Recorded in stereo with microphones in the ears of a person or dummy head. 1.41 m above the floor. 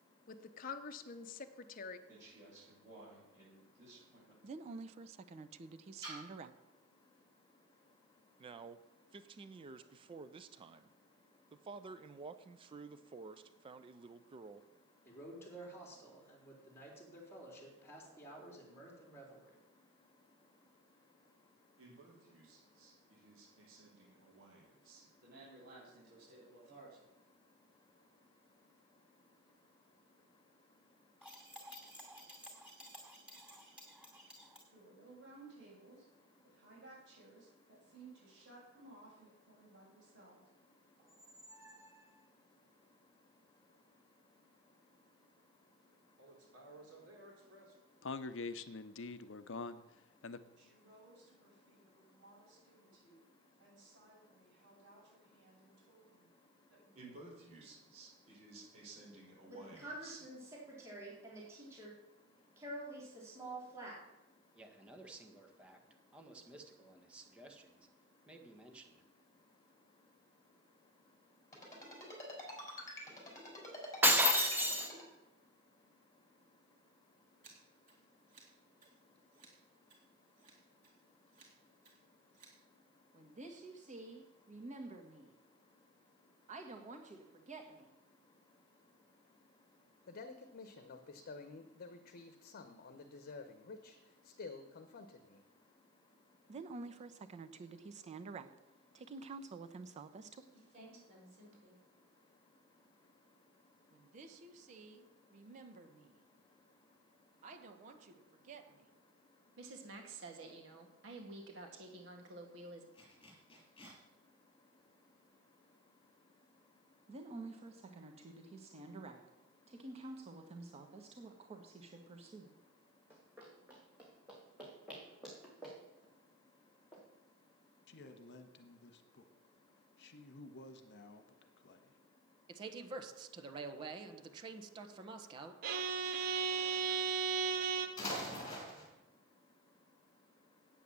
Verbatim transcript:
with the congressman's secretary. And she asked him why, and this appointment. Then only for a second or two did he stand around. Now, fifteen years before this time, the father, in walking through the forest, found a little girl. They rode to their hostel, and with the knights of their fellowship, passed the hours in mirth and revelry. In both uses, it is a sending away. The man relapsed into a state of lethargy. There were little round tables with high-back chairs that seemed to shut them off in a corner by themselves. All its powers of their express. Congregation indeed were gone, and the she rose to her feet with modest dignity and silently held out her hand and told him that in both uses it is a sending away. With the congressman's secretary and the teacher, Carol leased a small flat. Yet another singular fact, almost mystical in its suggestions, may be mentioned. When this you see, remember me. I don't want you to forget me. The delicate mission of bestowing the retrieved sum on the deserving rich still confronted me. Then only for a second or two did he stand erect, taking counsel with himself as to... He thanked them simply. When this you see, remember me. I don't want you to forget me. Missus Max says it, you know. I am weak about taking on colloquialism. Then only for a second or two did he stand erect, taking counsel with himself as to what course he should pursue. She had lent him this book, she who was now but clay. It's eighty versts to the railway, and the train starts for Moscow.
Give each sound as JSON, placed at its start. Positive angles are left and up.
{"t": 0.3, "sound": "a woman speaking", "side_deg": 45, "distance_m": 0.9}
{"t": 2.1, "sound": "a man speaking", "side_deg": -30, "distance_m": 7.0}
{"t": 4.4, "sound": "a woman speaking", "side_deg": -45, "distance_m": 0.7}
{"t": 6.0, "sound": "a splash", "side_deg": -30, "distance_m": 5.0}
{"t": 8.4, "sound": "a man speaking", "side_deg": -25, "distance_m": 0.6}
{"t": 15.1, "sound": "a man speaking", "side_deg": 10, "distance_m": 3.5}
{"t": 21.8, "sound": "a man speaking", "side_deg": -90, "distance_m": 3.5}
{"t": 25.2, "sound": "a man speaking", "side_deg": -60, "distance_m": 4.0}
{"t": 31.2, "sound": "cutlery clinking", "side_deg": 0, "distance_m": 2.5}
{"t": 34.7, "sound": "a woman speaking", "side_deg": -80, "distance_m": 6.0}
{"t": 41.0, "sound": "a squeak", "side_deg": -10, "distance_m": 1.5}
{"t": 46.2, "sound": "a man speaking", "side_deg": -80, "distance_m": 4.0}
{"t": 48.0, "sound": "a man speaking", "side_deg": 75, "distance_m": 0.7}
{"t": 50.6, "sound": "a woman speaking", "side_deg": -75, "distance_m": 7.0}
{"t": 57.0, "sound": "a man speaking", "side_deg": -40, "distance_m": 5.0}
{"t": 59.5, "sound": "a woman speaking", "side_deg": -20, "distance_m": 3.0}
{"t": 64.5, "sound": "a man speaking", "side_deg": -10, "distance_m": 1.5}
{"t": 71.5, "sound": "a ringtone", "side_deg": 20, "distance_m": 4.5}
{"t": 74.0, "sound": "breaking glass", "side_deg": -5, "distance_m": 0.9}
{"t": 77.4, "sound": "scissors", "side_deg": -40, "distance_m": 2.0}
{"t": 83.1, "sound": "a woman speaking", "side_deg": -35, "distance_m": 1.8}
{"t": 90.1, "sound": "a man speaking", "side_deg": 60, "distance_m": 0.9}
{"t": 96.5, "sound": "a woman speaking", "side_deg": -35, "distance_m": 0.7}
{"t": 100.5, "sound": "a woman speaking", "side_deg": -50, "distance_m": 4.5}
{"t": 103.9, "sound": "a woman speaking", "side_deg": -50, "distance_m": 1.5}
{"t": 109.6, "sound": "a woman speaking", "side_deg": -70, "distance_m": 2.0}
{"t": 112.9, "sound": "a zipper", "side_deg": 25, "distance_m": 5.5}
{"t": 117.1, "sound": "a woman speaking", "side_deg": -30, "distance_m": 1.3}
{"t": 123.1, "sound": "running footsteps", "side_deg": -15, "distance_m": 3.0}
{"t": 127.9, "sound": "a man speaking", "side_deg": 70, "distance_m": 1.2}
{"t": 132.5, "sound": "a man speaking", "side_deg": -30, "distance_m": 1.2}
{"t": 135.6, "sound": "a violin", "side_deg": -55, "distance_m": 1.2}
{"t": 138.0, "sound": "an explosion", "side_deg": 20, "distance_m": 4.0}